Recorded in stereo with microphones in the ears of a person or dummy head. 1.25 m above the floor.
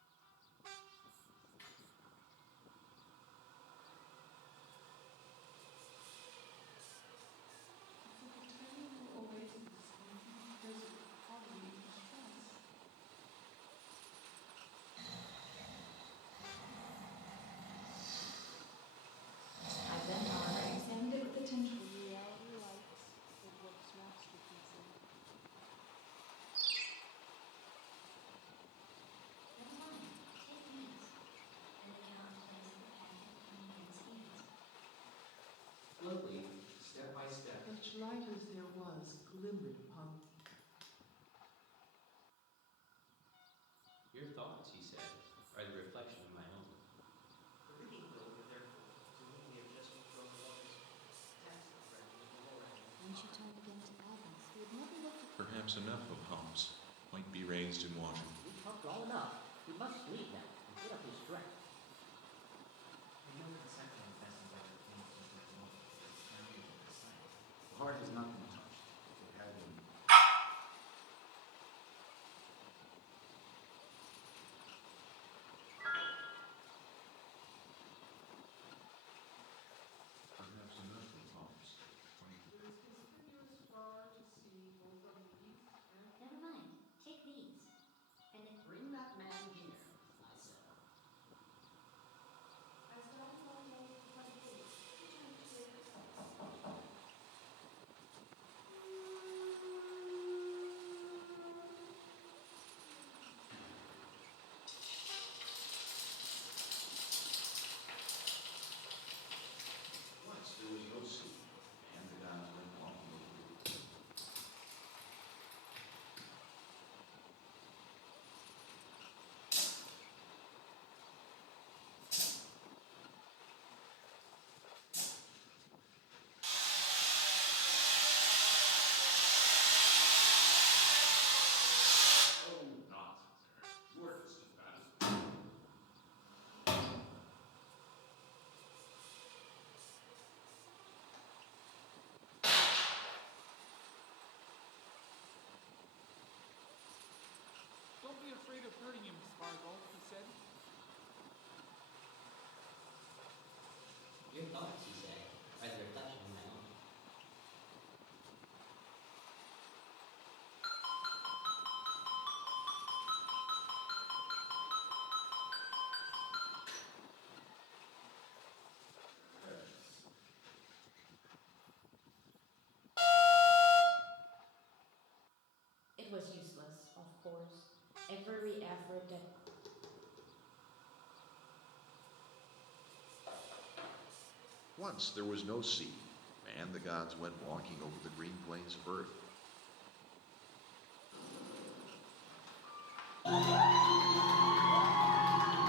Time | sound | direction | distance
1.6 | a squeak | 10° left (ahead or behind) | 1.3 m
8.0 | a woman speaking | 10° right (ahead or behind) | 1.9 m
15.0 | snoring | 45° right (ahead or behind) | 1.5 m
19.9 | a woman speaking | 55° left (ahead or behind) | 2 m
21.8 | a woman speaking | 20° left (ahead or behind) | 0.5 m
26.6 | a ringtone | 40° right (ahead or behind) | 2 m
29.6 | a woman speaking | 75° left (ahead or behind) | 4.5 m
36.0 | a man speaking | 70° left (ahead or behind) | 4 m
37.7 | a woman speaking | 10° left (ahead or behind) | 1.3 m
40.2 | crushing | 5° right (ahead or behind) | 1.1 m
44.1 | a man speaking | 60° right (ahead or behind) | 1.1 m
47.7 | a man speaking | 70° left (ahead or behind) | 4 m
53.0 | a woman speaking | 45° right (ahead or behind) | 0.7 m
55.4 | a man speaking | 40° right (ahead or behind) | 0.9 m
58.4 | a man speaking | 30° right (ahead or behind) | 0.6 m
63.2 | a man speaking | 55° right (ahead or behind) | 1.4 m
67.7 | a man speaking | 80° left | 1.4 m
70.1 | a dog barking | 65° right (ahead or behind) | 1.8 m
75.8 | a piano | 10° right (ahead or behind) | 1.4 m
80.4 | a man speaking | 50° right (ahead or behind) | 1.2 m
82.5 | a woman speaking | 70° left (ahead or behind) | 3.5 m
86.2 | a woman speaking | 15° left (ahead or behind) | 2 m
88.6 | a man speaking | 65° left (ahead or behind) | 4.5 m
92.9 | a woman speaking | 45° left (ahead or behind) | 3 m
95.9 | knocking | 65° left (ahead or behind) | 4 m
98.6 | a clunk | 80° left | 3.5 m
104.7 | frying | 50° left (ahead or behind) | 3.5 m
110.2 | a man speaking | 60° left (ahead or behind) | 4 m
113.6 | crushing | 10° left (ahead or behind) | 2.5 m
119.5 | crumpling | 20° left (ahead or behind) | 3 m
126.4 | hammering | 35° right (ahead or behind) | 1.2 m
132.4 | a man speaking | 80° left | 3 m
135.0 | a door slam | 75° left (ahead or behind) | 1.6 m
141.1 | frying | 65° left (ahead or behind) | 4 m
142.4 | a gunshot | 10° left (ahead or behind) | 2.5 m
148.0 | a man speaking | 5° left (ahead or behind) | 0.7 m
154.3 | a man speaking | 30° right (ahead or behind) | 1.9 m
160.6 | a ringtone | 10° left (ahead or behind) | 2.5 m
166.7 | a squeak | 65° left (ahead or behind) | 4.5 m
169.4 | a man speaking | 45° left (ahead or behind) | 3 m
173.0 | an alarm | 20° left (ahead or behind) | 2 m
176.0 | a woman speaking | 40° right (ahead or behind) | 0.9 m
179.3 | tapping | 30° left (ahead or behind) | 1.4 m
183.3 | knocking | 45° left (ahead or behind) | 2 m
184.8 | a man speaking | 5° left (ahead or behind) | 0.7 m
191.1 | a sliding door | 70° left (ahead or behind) | 1.1 m
193.2 | a clap | 35° left (ahead or behind) | 2.5 m